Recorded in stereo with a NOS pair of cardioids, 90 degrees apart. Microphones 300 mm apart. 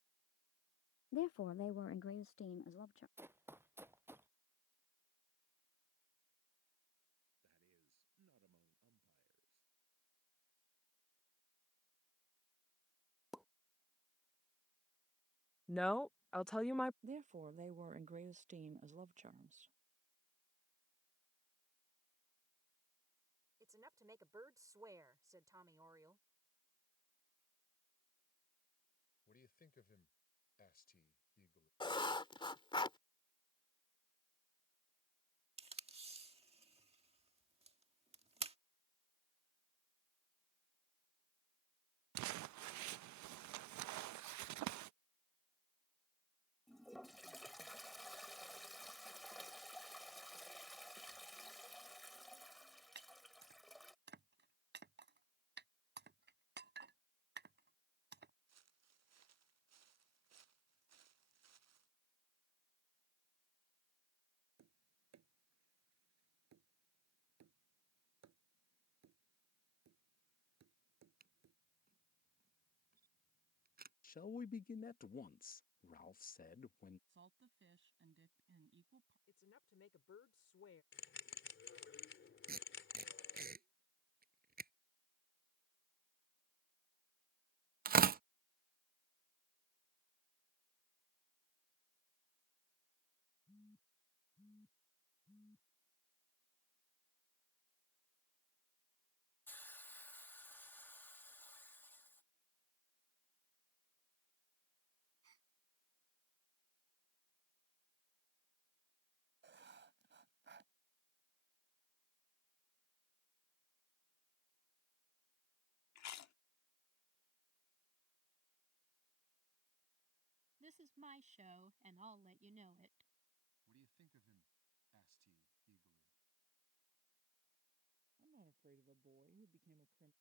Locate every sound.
1.1 s a woman speaking: 60° left; by 3.1 s 40° left
3.2 s running footsteps: 5° right
7.4 s a man speaking: 60° right
13.3 s a pop: straight ahead
15.7 s a woman speaking: 5° left
17.0 s a woman speaking: 25° right
23.6 s a woman speaking: 10° right
29.3 s a man speaking: 30° left
31.8 s writing: 15° left
35.6 s tape being pulled: 20° right
42.1 s crumpling: 70° right
46.7 s a toilet flushing: straight ahead
53.0 s chopping: 35° right
58.5 s footsteps: 60° right
64.6 s tapping: 60° right
71.2 s a camera shutter: 30° right
74.0 s a man speaking: 30° left
77.1 s a woman speaking: 40° right
79.3 s a woman speaking: 50° left
80.9 s a bell: 40° left
82.5 s tape being pulled: 30° right
87.8 s tearing paper: 30° right
93.5 s a phone buzzing: 10° left
99.5 s a hiss: 5° left
105.2 s a gasp: 50° right
109.4 s writing: 35° right
116.0 s chewing: 65° left
120.6 s a woman speaking: 25° right
123.7 s a man speaking: 65° right
128.2 s a woman speaking: 30° right